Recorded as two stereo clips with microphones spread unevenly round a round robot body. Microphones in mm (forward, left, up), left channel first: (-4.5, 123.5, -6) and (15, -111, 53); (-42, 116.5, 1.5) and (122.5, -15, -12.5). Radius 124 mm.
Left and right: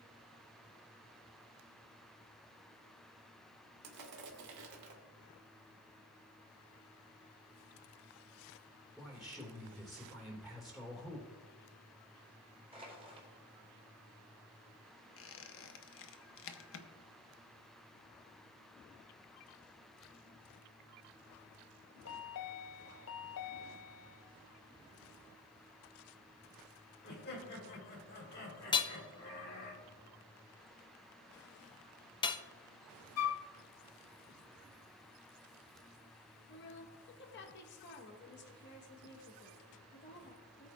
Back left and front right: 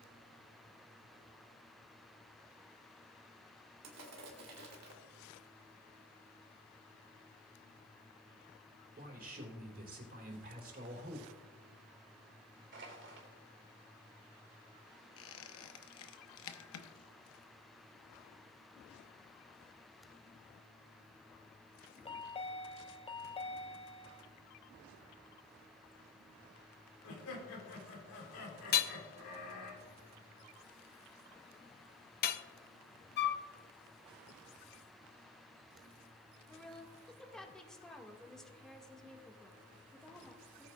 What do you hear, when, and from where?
3.8 s crushing: 70° right, 1.9 m
9.0 s a man speaking: 5° left, 3.5 m
12.7 s crushing: 15° right, 3.5 m
15.2 s a squeak: 125° left, 0.9 m
22.1 s a chime: 95° left, 0.6 m
27.0 s laughter: 140° left, 3.5 m
28.7 s hammering: 135° left, 0.6 m
33.2 s a flute: 100° left, 0.7 m
36.5 s a woman speaking: 55° left, 1.9 m